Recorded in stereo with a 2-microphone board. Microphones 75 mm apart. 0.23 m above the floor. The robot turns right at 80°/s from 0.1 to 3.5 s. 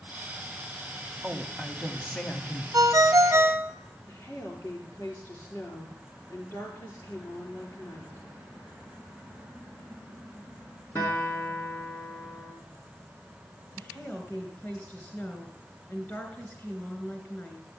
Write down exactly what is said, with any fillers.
Oh, I don't say I can. The hail gave place to snow, and darkness came on like night. The hail gave place to snow, and darkness came on like night.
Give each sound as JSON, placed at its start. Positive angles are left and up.
{"t": 1.2, "sound": "a woman speaking", "azimuth_deg": -45, "distance_m": 1.1}
{"t": 2.7, "sound": "a ringtone", "azimuth_deg": -100, "distance_m": 0.6}
{"t": 4.1, "sound": "a woman speaking", "side_deg": 45, "distance_m": 3.5}
{"t": 10.9, "sound": "a guitar", "side_deg": 35, "distance_m": 3.0}
{"t": 13.8, "sound": "a woman speaking", "side_deg": 25, "distance_m": 2.5}